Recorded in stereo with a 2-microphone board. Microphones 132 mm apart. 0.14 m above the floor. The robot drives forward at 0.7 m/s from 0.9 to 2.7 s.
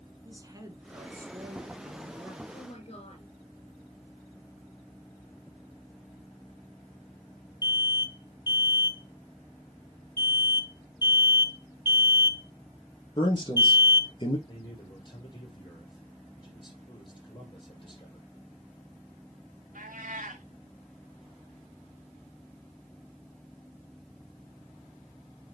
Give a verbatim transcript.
His head slowly. Oh my god. For instance, in they knew the motility of the Earth, which it was supposed Columbus had discovered.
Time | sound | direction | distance
0.2 | a woman speaking | 25° right (ahead or behind) | 1.6 m
2.5 | a woman speaking | 50° left (ahead or behind) | 2.5 m
7.6 | an alarm | 35° left (ahead or behind) | 1.1 m
13.2 | a man speaking | 40° left (ahead or behind) | 3 m
14.5 | a man speaking | 35° left (ahead or behind) | 5 m
19.8 | a cat meowing | 85° right | 1.4 m